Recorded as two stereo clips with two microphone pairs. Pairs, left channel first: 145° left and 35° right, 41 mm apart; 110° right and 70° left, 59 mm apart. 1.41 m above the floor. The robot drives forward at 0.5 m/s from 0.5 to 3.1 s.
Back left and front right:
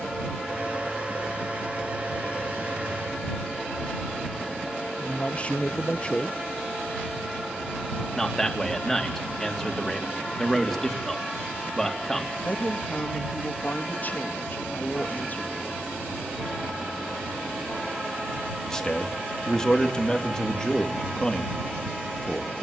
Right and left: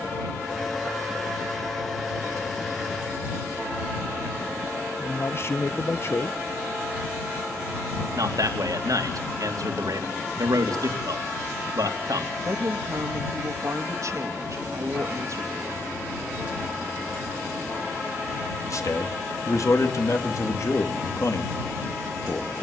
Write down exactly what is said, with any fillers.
How did you make it by choice? Not that way at night, answered the raven. The road is difficult. But come. Let him come and he will find a change. I will answer for it. Instead, he resorted to methods of agility and cunning. For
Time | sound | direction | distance
5.0 | a man speaking | 155° right | 1.2 m
8.2 | a man speaking | 60° left | 3.5 m
12.4 | a woman speaking | 100° left | 2.0 m
18.7 | a man speaking | 140° right | 2.5 m